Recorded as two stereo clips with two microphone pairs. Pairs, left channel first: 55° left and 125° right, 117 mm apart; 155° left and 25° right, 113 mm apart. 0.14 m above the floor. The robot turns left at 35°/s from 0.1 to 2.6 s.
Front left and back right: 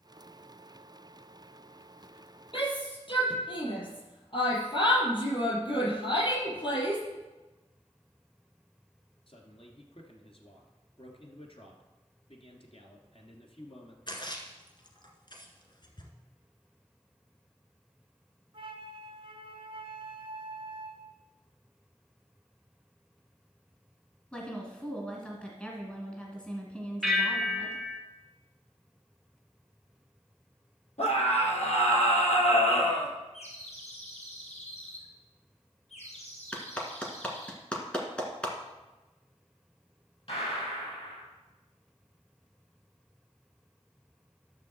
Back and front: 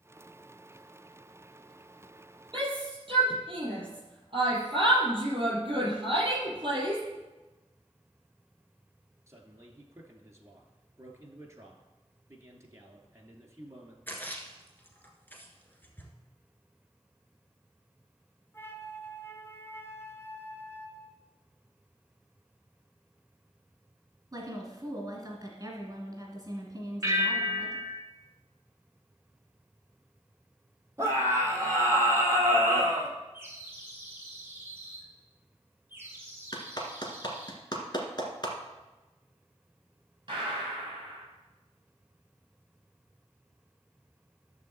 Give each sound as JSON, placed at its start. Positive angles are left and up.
{"t": 2.5, "sound": "a shout", "azimuth_deg": 15, "distance_m": 5.0}
{"t": 9.3, "sound": "a man speaking", "azimuth_deg": 30, "distance_m": 1.8}
{"t": 14.1, "sound": "a splash", "azimuth_deg": 85, "distance_m": 1.5}
{"t": 18.5, "sound": "a flute", "azimuth_deg": -140, "distance_m": 0.8}
{"t": 24.3, "sound": "a woman speaking", "azimuth_deg": -20, "distance_m": 1.8}
{"t": 27.0, "sound": "a bell", "azimuth_deg": -40, "distance_m": 1.3}
{"t": 31.0, "sound": "a scream", "azimuth_deg": 35, "distance_m": 3.5}
{"t": 33.3, "sound": "a bird", "azimuth_deg": 40, "distance_m": 4.0}
{"t": 36.5, "sound": "a clap", "azimuth_deg": 130, "distance_m": 1.7}
{"t": 40.3, "sound": "a gunshot", "azimuth_deg": 20, "distance_m": 4.5}